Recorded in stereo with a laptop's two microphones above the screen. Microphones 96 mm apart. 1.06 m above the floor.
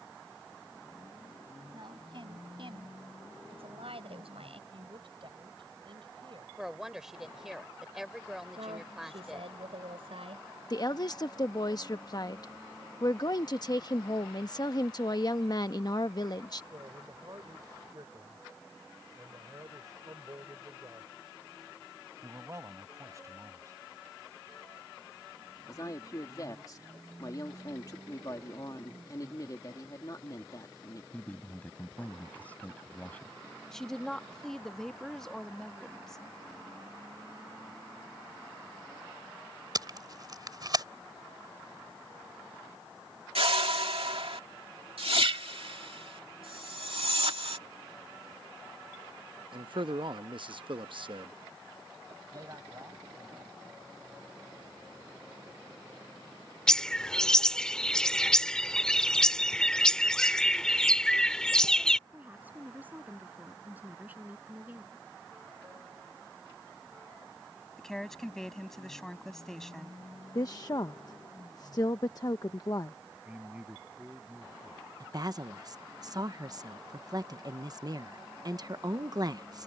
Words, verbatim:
Well, can can it's a lie that it was my aunt. He looked down in fear. For a wonder she didn't hear it, but every girl in the junior Oh, class she did. said with a little sigh. The eldest of the boys replied, "We're going to take him home and sell him to a young man in our village." So when the heart is stricken and the head is humbled in the dust. They were well on their course to Mars. As I appeared vexed, my young friend took me by the arm and admitted that he had not meant that for me. He began to complain of the state of Russia. She did not plead the vapors or the memories. And further on, Missus Phillips said, "Perhaps we never saw them before, and never shall meet them again." The carriage conveyed him to the Shorncliffe station. This shot still betokened life. A basilisk saw herself reflected in this mirror, and her own glance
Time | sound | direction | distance
1.7 | a woman speaking | 55° right (ahead or behind) | ?
4.7 | a woman speaking | 60° right (ahead or behind) | ?
6.6 | a woman speaking | 5° right (ahead or behind) | ?
8.6 | a woman speaking | 85° right | ?
10.7 | a woman speaking | 45° left (ahead or behind) | ?
16.7 | a man speaking | 40° right (ahead or behind) | ?
22.2 | a man speaking | 35° right (ahead or behind) | ?
25.7 | a woman speaking | 40° left (ahead or behind) | ?
31.1 | a man speaking | 15° left (ahead or behind) | ?
33.7 | a woman speaking | 5° left (ahead or behind) | ?
39.8 | tape being pulled | 45° right (ahead or behind) | ?
43.4 | a whoosh | 75° right (ahead or behind) | ?
49.5 | a man speaking | 60° right (ahead or behind) | ?
52.2 | a man speaking | 40° right (ahead or behind) | ?
56.7 | a bird | 5° left (ahead or behind) | ?
62.1 | a woman speaking | 15° right (ahead or behind) | ?
67.8 | a woman speaking | 5° left (ahead or behind) | ?
70.3 | a woman speaking | 40° left (ahead or behind) | ?
73.2 | a man speaking | 15° right (ahead or behind) | ?
75.0 | a woman speaking | 40° right (ahead or behind) | ?